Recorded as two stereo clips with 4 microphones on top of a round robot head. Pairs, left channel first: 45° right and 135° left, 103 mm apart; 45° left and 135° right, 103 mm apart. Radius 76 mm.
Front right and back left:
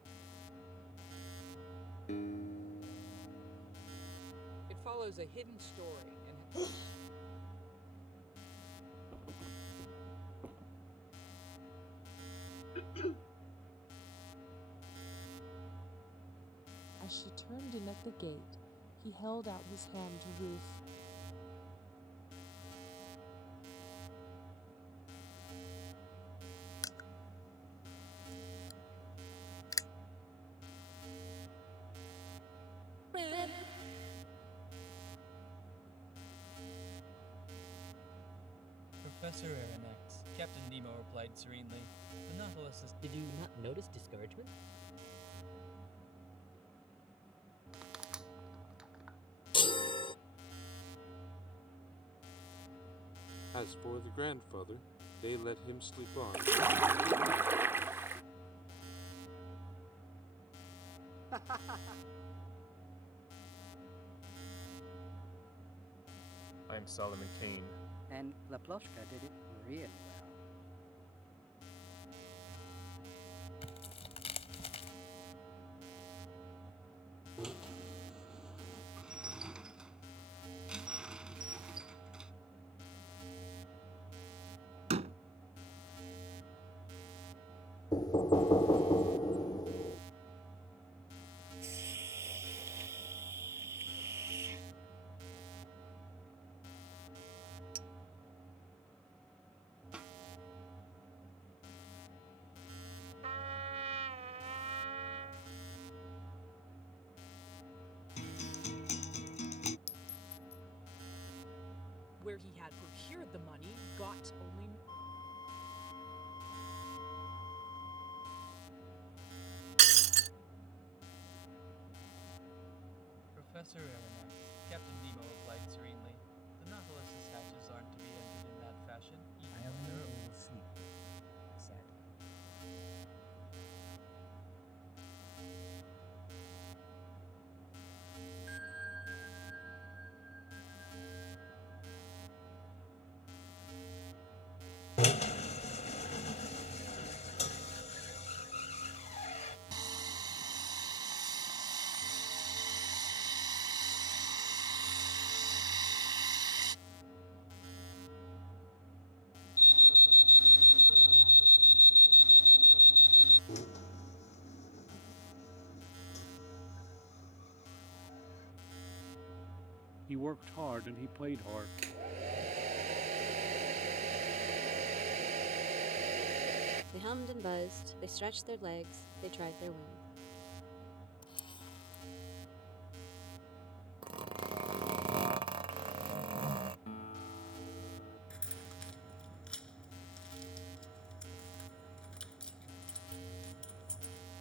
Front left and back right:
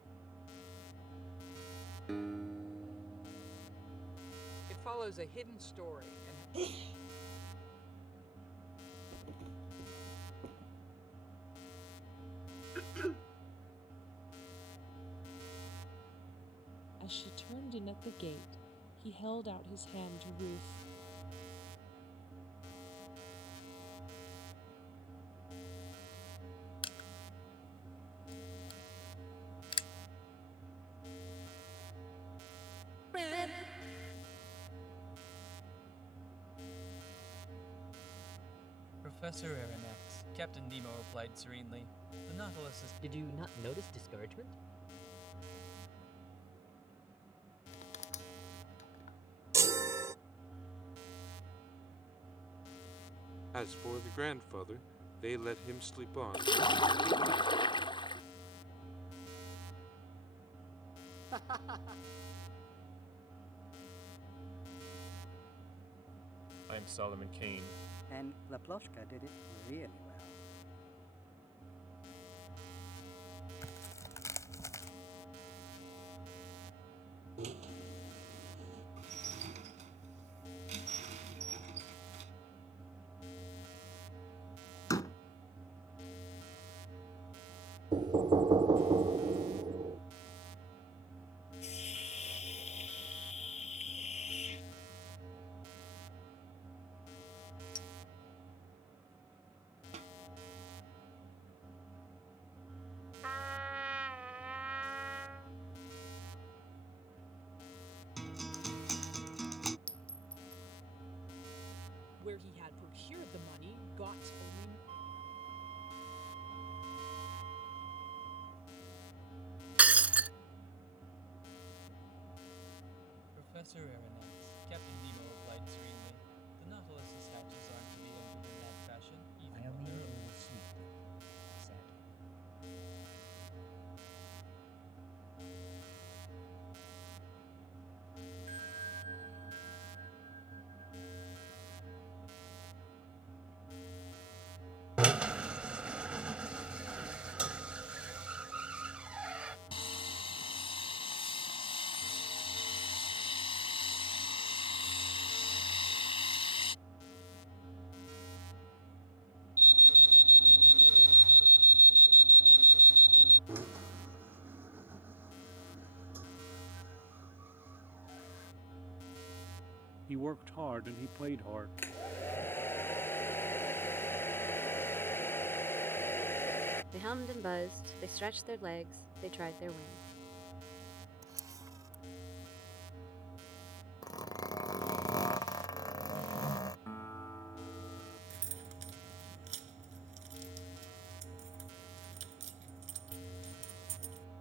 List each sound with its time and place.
2.1 s a guitar: 45° right
4.7 s a woman speaking: 130° left
6.5 s a sneeze: 100° right
9.1 s a thud: 150° right
12.8 s throat clearing: 35° right
17.0 s a woman speaking: 15° left
26.8 s crushing: 10° left
33.1 s singing: 140° left
39.0 s a man speaking: 135° left
43.0 s a man speaking: 130° left
47.7 s crushing: 50° left
49.5 s a chime: 75° right
53.5 s a man speaking: 35° right
56.3 s a splash: 70° left
61.3 s laughter: 175° right
66.7 s a man speaking: 95° right
68.1 s a man speaking: 85° left
73.6 s tearing paper: 15° right
77.4 s a drill: 140° right
79.0 s dishes clattering: 145° right
84.9 s a door slam: 105° left
87.9 s knocking: 90° right
91.6 s a hiss: 65° left
97.8 s a clink: 95° left
99.9 s a snare drum: 145° right
103.2 s a trumpet: 150° left
108.2 s a guitar: 45° right
109.9 s a clink: 30° right
112.2 s a woman speaking: 130° right
114.9 s a flute: 100° right
119.8 s breaking glass: 150° left
123.4 s a man speaking: 145° right
129.5 s a man speaking: 110° right
138.5 s a bell: 140° right
145.0 s a drill: 55° right
149.7 s sawing: 80° left
159.6 s an alarm: 80° right
163.5 s a drill: 60° right
170.1 s a man speaking: 175° right
171.8 s a hair dryer: 115° left
176.9 s a woman speaking: 150° left
181.2 s a camera shutter: 80° right
184.0 s a zipper: 100° left
186.9 s a guitar: 25° right
188.3 s keys jangling: 130° right